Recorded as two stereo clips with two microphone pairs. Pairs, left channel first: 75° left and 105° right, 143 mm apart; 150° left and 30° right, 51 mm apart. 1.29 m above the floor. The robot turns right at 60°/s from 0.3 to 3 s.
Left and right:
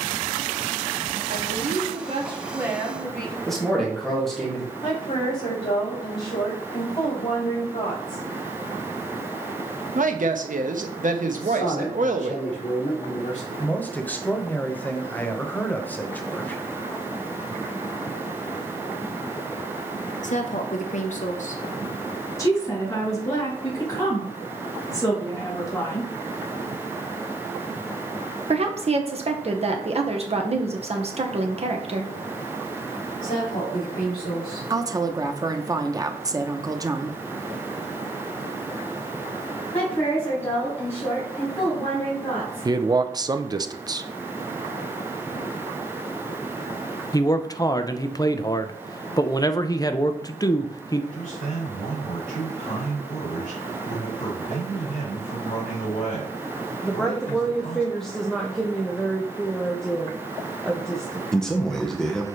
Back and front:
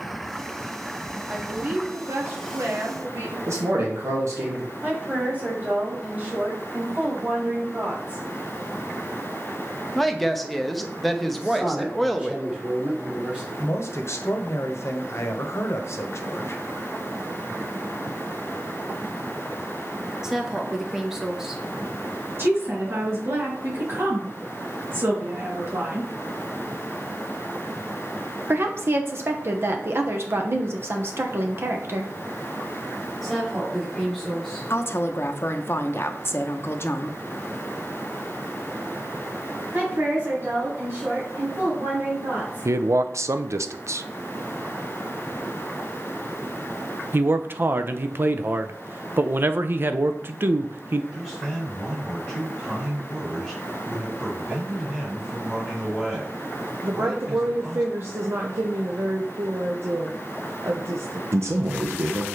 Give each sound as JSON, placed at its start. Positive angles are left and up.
{"t": 1.3, "sound": "a woman speaking", "azimuth_deg": -110, "distance_m": 2.0}
{"t": 3.5, "sound": "a man speaking", "azimuth_deg": -10, "distance_m": 1.8}
{"t": 4.8, "sound": "a woman speaking", "azimuth_deg": 25, "distance_m": 4.0}
{"t": 9.9, "sound": "a woman speaking", "azimuth_deg": -120, "distance_m": 0.9}
{"t": 11.4, "sound": "a man speaking", "azimuth_deg": 40, "distance_m": 3.0}
{"t": 13.6, "sound": "a man speaking", "azimuth_deg": 150, "distance_m": 0.9}
{"t": 20.2, "sound": "a woman speaking", "azimuth_deg": 50, "distance_m": 0.7}
{"t": 22.4, "sound": "a woman speaking", "azimuth_deg": 10, "distance_m": 2.5}
{"t": 28.5, "sound": "a woman speaking", "azimuth_deg": -65, "distance_m": 1.1}
{"t": 33.2, "sound": "a woman speaking", "azimuth_deg": 60, "distance_m": 2.5}
{"t": 34.7, "sound": "a woman speaking", "azimuth_deg": -170, "distance_m": 0.6}
{"t": 39.7, "sound": "a woman speaking", "azimuth_deg": 5, "distance_m": 4.0}
{"t": 42.6, "sound": "a man speaking", "azimuth_deg": -40, "distance_m": 0.5}
{"t": 47.1, "sound": "a man speaking", "azimuth_deg": 15, "distance_m": 0.5}
{"t": 51.1, "sound": "a man speaking", "azimuth_deg": 50, "distance_m": 3.5}
{"t": 56.8, "sound": "a woman speaking", "azimuth_deg": -5, "distance_m": 0.8}
{"t": 61.3, "sound": "a man speaking", "azimuth_deg": -10, "distance_m": 1.0}